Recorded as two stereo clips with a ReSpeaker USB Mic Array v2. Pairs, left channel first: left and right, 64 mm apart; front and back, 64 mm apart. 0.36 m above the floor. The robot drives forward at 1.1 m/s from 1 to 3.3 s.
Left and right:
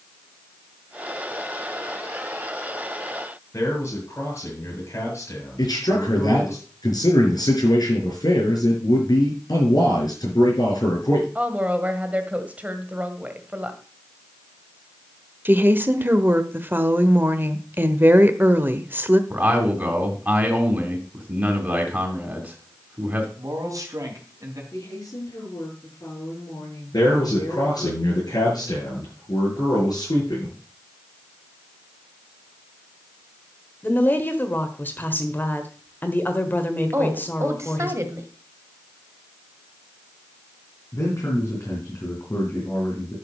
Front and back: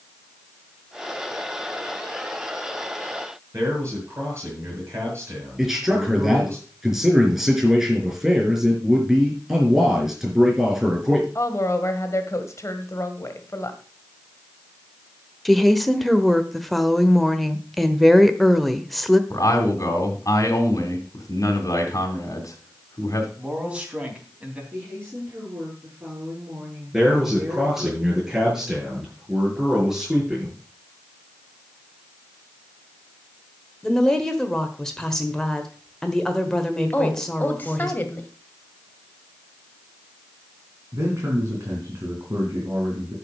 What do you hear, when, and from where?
3.5 s a man speaking: 135° left, 7 m
5.6 s a man speaking: 95° left, 5.5 m
11.3 s a woman speaking: 25° right, 1.5 m
15.4 s a woman speaking: 90° right, 1.0 m
19.3 s a man speaking: 35° right, 2.5 m
23.4 s a man speaking: 110° right, 3.5 m
24.7 s a woman speaking: 120° left, 6.5 m
26.9 s a man speaking: 100° left, 6 m
33.8 s a woman speaking: 75° left, 1.3 m
36.9 s a woman speaking: 60° right, 1.7 m
40.9 s a man speaking: 135° left, 3 m